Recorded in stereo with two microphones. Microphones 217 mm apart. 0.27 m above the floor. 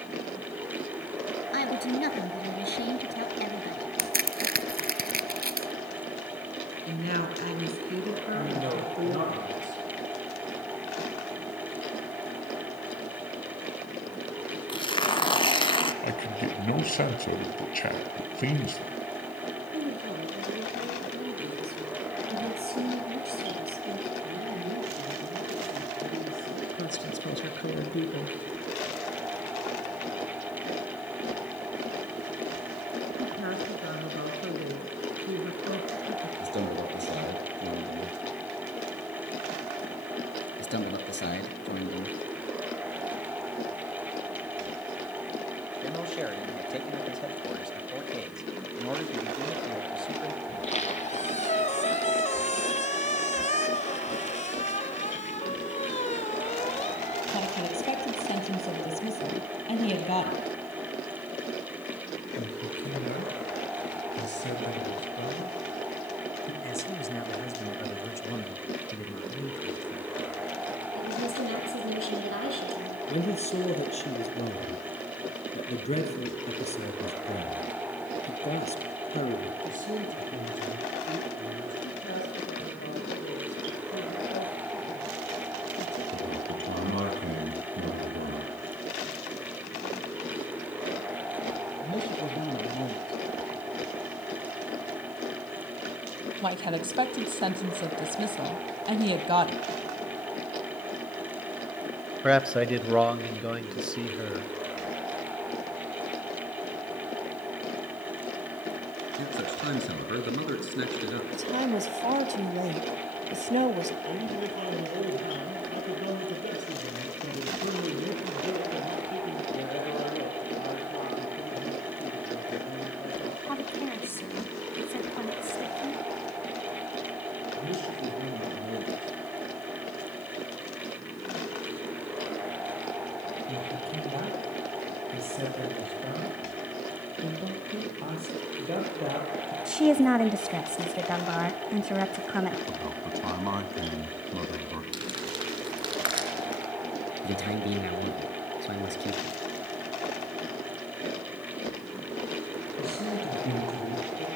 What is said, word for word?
I will do nothing that I am ashamed to tell everybody. And now Agnes hated her? No, not Agnes. I could get no sense out of the chat between them. Constance calls her colored people. Stumbled up the side, joined them. Stumbled up the side, joined them. General Sheridan had taken up his headquarters at Fort Hays in order to begin the field to superintend. Had an expected sentence of dismissal, and he had got it. And he came out and said that it was over. As he was now the husband of a rich woman, he did not leave her. It was Mister Max's notion that I should tell. When he saw that she was gone, that the dreadful episode was gone, he gasped hurriedly. It seemed to him to be Mike had expected sentence of dismissal, and he had got it. Perhaps I did wrong in going to see her. At such times, however, the mother had snatched it up. The time was far too late. The snow was... Even if I am old now, I could run with the best of them, but it's firmly making it and not taking it wherever I look. Have a care, sir, said Clement stiffly. She is not in distress, Mister Dunbar, interrupted Clement. About the time I came, Mother. For the time being, I won't, so I must keep it.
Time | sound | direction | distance
1.5 | a woman speaking | 50° left (ahead or behind) | 2 m
4.0 | a crack | 45° right (ahead or behind) | 1.0 m
6.9 | a woman speaking | 45° right (ahead or behind) | 3 m
8.3 | a man speaking | 35° right (ahead or behind) | 9.5 m
14.7 | tearing paper | 25° left (ahead or behind) | 1.6 m
16.0 | a man speaking | 40° left (ahead or behind) | 1.9 m
19.7 | a woman speaking | 45° right (ahead or behind) | 6 m
24.2 | a woman speaking | 80° right | 6.5 m
26.7 | a woman speaking | 55° left (ahead or behind) | 3 m
33.2 | a woman speaking | 70° right (ahead or behind) | 3 m
36.4 | a man speaking | 55° right (ahead or behind) | 7 m
40.6 | a man speaking | 55° left (ahead or behind) | 2 m
45.8 | a man speaking | 5° right (ahead or behind) | 1.6 m
50.5 | a squeak | 30° left (ahead or behind) | 1.5 m
57.3 | a woman speaking | 30° left (ahead or behind) | 5.5 m
62.4 | a man speaking | 55° left (ahead or behind) | 5.5 m
66.6 | a man speaking | 10° left (ahead or behind) | 1.3 m
71.0 | a woman speaking | 75° right (ahead or behind) | 8 m
73.1 | a man speaking | 30° left (ahead or behind) | 3.5 m
79.6 | a man speaking | 35° right (ahead or behind) | 9 m
81.8 | a woman speaking | 50° left (ahead or behind) | 6.5 m
86.1 | a man speaking | 65° right (ahead or behind) | 7 m
91.8 | a man speaking | 20° left (ahead or behind) | 1.6 m
96.4 | a woman speaking | 25° right (ahead or behind) | 1.7 m
102.2 | a man speaking | 5° right (ahead or behind) | 1.0 m
109.2 | a man speaking | 60° right (ahead or behind) | 3 m
111.3 | a woman speaking | 35° right (ahead or behind) | 1.4 m
114.1 | a man speaking | 35° right (ahead or behind) | 3.5 m
119.5 | a man speaking | 25° left (ahead or behind) | 8 m
123.5 | a woman speaking | 10° left (ahead or behind) | 2.5 m
127.6 | a man speaking | 75° right (ahead or behind) | 6.5 m
133.5 | a man speaking | 25° right (ahead or behind) | 9 m
139.7 | a woman speaking | 5° right (ahead or behind) | 1.2 m
142.7 | a man speaking | 15° right (ahead or behind) | 1.8 m
144.9 | crumpling | 20° right (ahead or behind) | 4.5 m
147.2 | a man speaking | 55° right (ahead or behind) | 2.5 m
152.8 | a man speaking | 45° left (ahead or behind) | 8.5 m